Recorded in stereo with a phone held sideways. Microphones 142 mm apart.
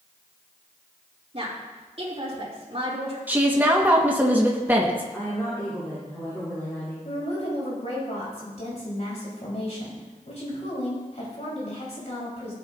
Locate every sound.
1.3 s a woman speaking: 45° right (ahead or behind), 3 m
3.3 s a woman speaking: 15° right (ahead or behind), 1.5 m
5.1 s a woman speaking: 20° left (ahead or behind), 3.5 m
7.0 s a woman speaking: 50° left (ahead or behind), 4.5 m